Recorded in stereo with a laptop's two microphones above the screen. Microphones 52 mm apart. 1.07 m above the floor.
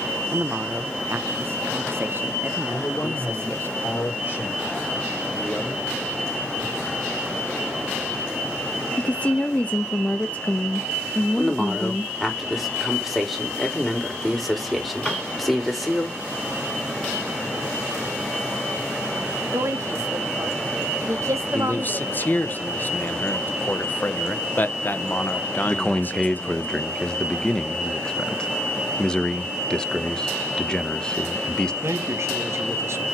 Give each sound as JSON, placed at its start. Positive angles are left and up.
{"t": 0.3, "sound": "a man speaking", "side_deg": -45, "distance_m": 0.6}
{"t": 2.7, "sound": "a man speaking", "side_deg": 40, "distance_m": 3.5}
{"t": 9.0, "sound": "a woman speaking", "side_deg": 30, "distance_m": 0.9}
{"t": 11.4, "sound": "a man speaking", "side_deg": 5, "distance_m": 4.5}
{"t": 15.1, "sound": "a piano", "side_deg": -5, "distance_m": 2.5}
{"t": 19.5, "sound": "a woman speaking", "side_deg": -75, "distance_m": 2.0}
{"t": 21.5, "sound": "a man speaking", "side_deg": 40, "distance_m": 0.8}
{"t": 25.7, "sound": "a man speaking", "side_deg": 20, "distance_m": 0.9}
{"t": 31.8, "sound": "a man speaking", "side_deg": -60, "distance_m": 1.3}